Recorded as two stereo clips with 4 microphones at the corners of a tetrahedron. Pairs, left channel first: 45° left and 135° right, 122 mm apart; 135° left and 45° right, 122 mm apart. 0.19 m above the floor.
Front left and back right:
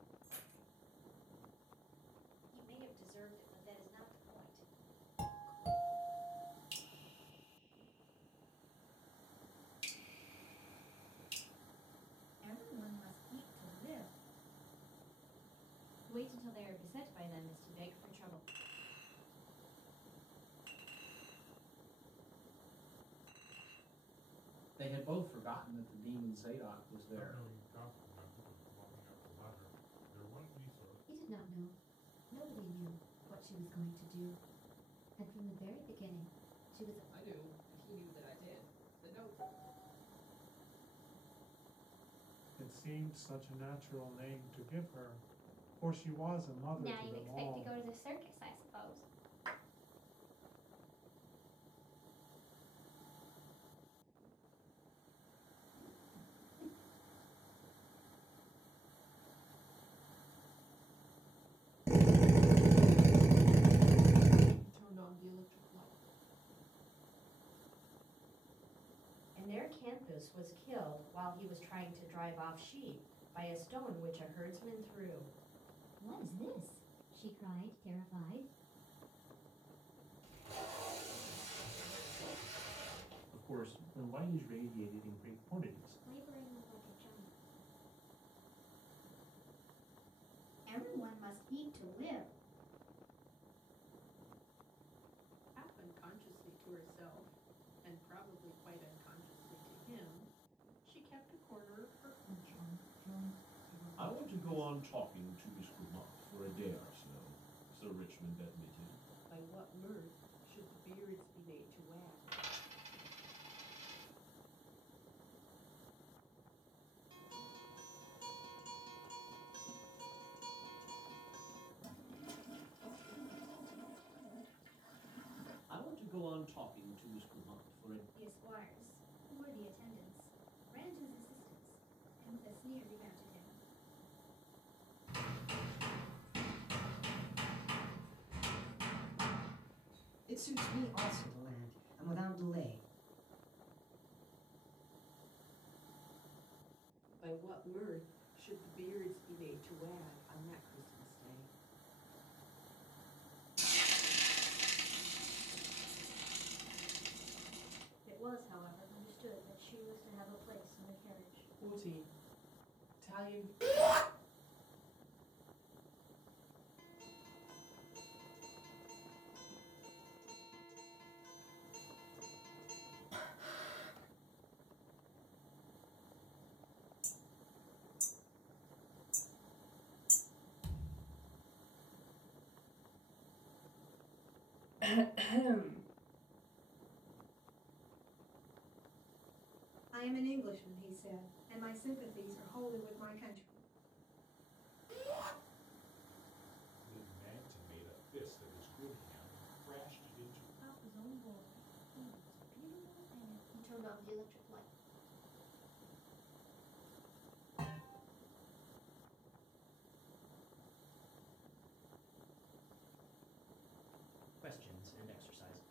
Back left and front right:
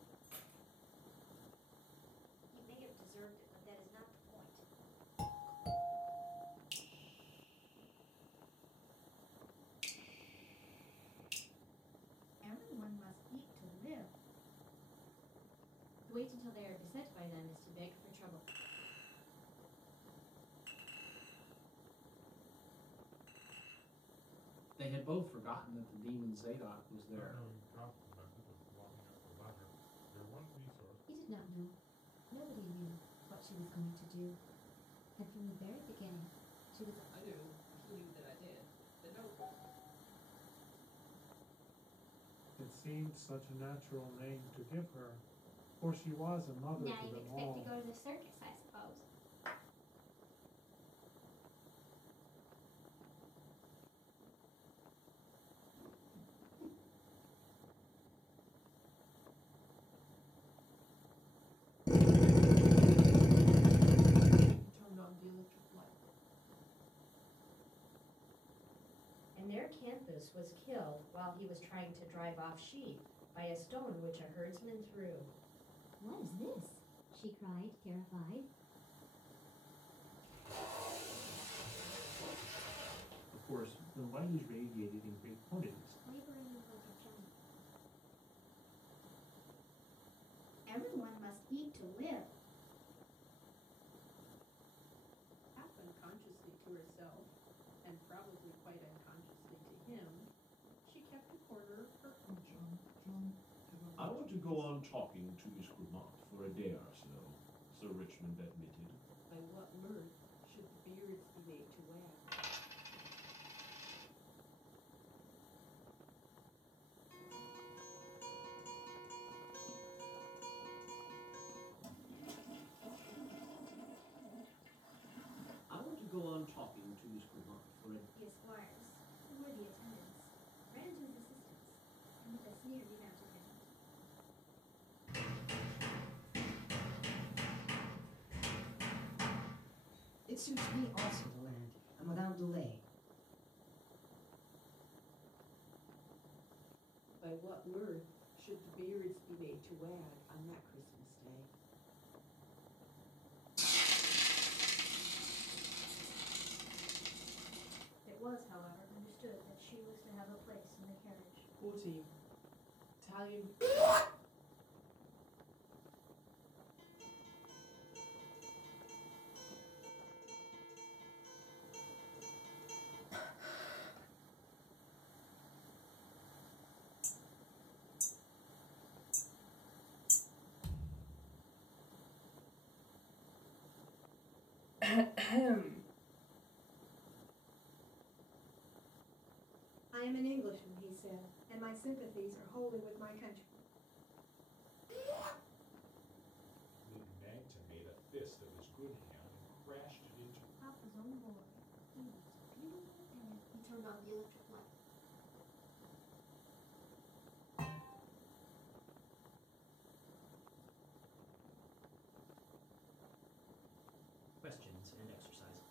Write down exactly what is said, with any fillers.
He may have deserved it, but that is not the point. Everyone must eat to live. To wait until they are beset by them is to beg for trouble. They had both forgotten that the demon Zadok was there. No, he talked about who was walking up the ladder. There was Esau. He did not know. Nobody knew what she was going to do. And from the very beginning, she was... I knew. He knew that I did. The note. It seemed such a natural name to give her, for she was a mother now to them all. Now you expect to go to the circus, I suppose. Canthus was killed while he was trying to drive off sheep by a stone which a herdsman threw. What is this? She cried, terrified. Of course, the light is radiated in great quantities. Laboring like a giant. Everyone must eat to live. Half unconsciously to herself, and probably quite unconsciously to him, she kept a corner of her John, John, I want to go on talking to Miss Goodmont for a day or so, Sir Richmond admitted. By what mirth should the beards be made to wax? Go on talking to Miss Goodmont for a... The esquires, who were the attendants, ran to his assistance, and with a sneer remounted him. It suits me also to land, and without delay. By what mirth should the beards be made to wag on that Christmas day? It was, however, understood that she was to have a place in the carriage. fourteen. Italian... I am an Englishman, he said, and my sympathies are wholly with my country. The Magda made a fist of his good hand and crashed it into Papa's own boy. He was beautiful, and he turned on the electric light. Questions and exercise.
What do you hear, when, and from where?
0.2 s keys jangling: 100° right, 0.8 m
2.5 s a woman speaking: 110° right, 1.5 m
5.2 s a doorbell: 120° right, 1.4 m
6.7 s dripping: 130° right, 1.4 m
12.4 s a woman speaking: 170° right, 1.0 m
16.1 s a woman speaking: 85° right, 1.3 m
18.5 s a clink: 105° right, 1.2 m
24.8 s a man speaking: 140° right, 1.0 m
27.1 s a man speaking: 170° right, 1.8 m
31.1 s a woman speaking: 110° left, 1.6 m
37.1 s a man speaking: 135° right, 1.7 m
39.4 s a piano: 105° left, 0.6 m
42.6 s a man speaking: 140° left, 1.1 m
46.8 s a woman speaking: 65° right, 1.2 m
49.5 s a clap: 165° right, 1.5 m
55.7 s a whoosh: 55° right, 0.9 m
61.9 s a drill: 165° left, 0.5 m
64.6 s a woman speaking: 115° right, 1.2 m
69.3 s a woman speaking: 165° left, 1.7 m
76.0 s a woman speaking: 160° right, 1.5 m
80.2 s tape being pulled: 105° right, 1.1 m
83.3 s a man speaking: 165° right, 1.0 m
86.0 s a woman speaking: 20° right, 1.7 m
90.7 s a woman speaking: 160° right, 1.4 m
95.5 s a woman speaking: 140° left, 1.4 m
102.3 s a man speaking: 175° right, 1.9 m
104.0 s a man speaking: 130° right, 1.0 m
109.3 s a woman speaking: 80° left, 1.2 m
112.3 s a dropped coin: 110° right, 1.1 m
117.1 s a guitar: 160° right, 0.6 m
121.8 s a toilet flushing: 95° left, 0.7 m
125.7 s a man speaking: straight behind, 1.2 m
128.2 s a woman speaking: straight behind, 1.7 m
135.1 s hammering: 165° right, 1.8 m
140.3 s a man speaking: straight behind, 2.0 m
147.2 s a woman speaking: 135° left, 1.3 m
153.6 s frying: 165° right, 0.9 m
158.1 s a woman speaking: 160° right, 1.7 m
161.6 s a woman speaking: 115° left, 1.1 m
163.6 s a shout: 145° left, 1.6 m
166.8 s a guitar: 120° left, 1.1 m
173.1 s breathing: 105° right, 0.6 m
177.0 s hammering: 100° left, 0.8 m
180.6 s a thud: 165° right, 1.4 m
184.8 s throat clearing: 45° left, 0.5 m
189.9 s a woman speaking: 170° right, 1.7 m
194.9 s a shout: 160° right, 2 m
196.8 s a man speaking: straight behind, 1.8 m
200.6 s a woman speaking: 150° right, 1.0 m
203.5 s a woman speaking: 65° right, 1.2 m
207.6 s a thud: 175° right, 1.3 m
214.4 s a man speaking: 15° right, 1.1 m